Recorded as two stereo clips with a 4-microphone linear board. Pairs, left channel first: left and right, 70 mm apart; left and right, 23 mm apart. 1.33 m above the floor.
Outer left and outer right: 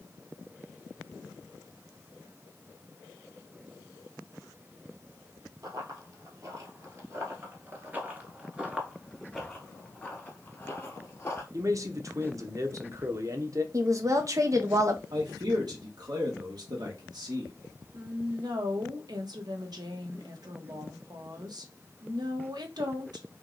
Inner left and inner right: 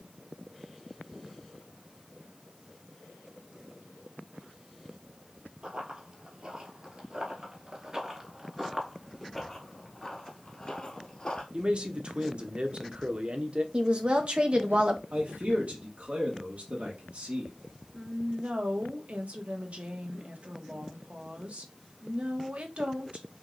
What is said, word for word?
You may see the twins in Nibs and Curly any day. He was well traded, Wallop. I fear to declare those that I can see. No, answered Emma Jane after a long pause. No, it don't.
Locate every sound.
5.6 s running footsteps: 55° right (ahead or behind), 2.5 m; by 11.4 s 35° left (ahead or behind), 2.0 m
11.5 s a man speaking: 50° right (ahead or behind), 0.8 m
13.7 s a woman speaking: 50° right (ahead or behind), 0.9 m
15.1 s a man speaking: 80° right, 1.3 m
17.9 s a woman speaking: 70° right (ahead or behind), 1.0 m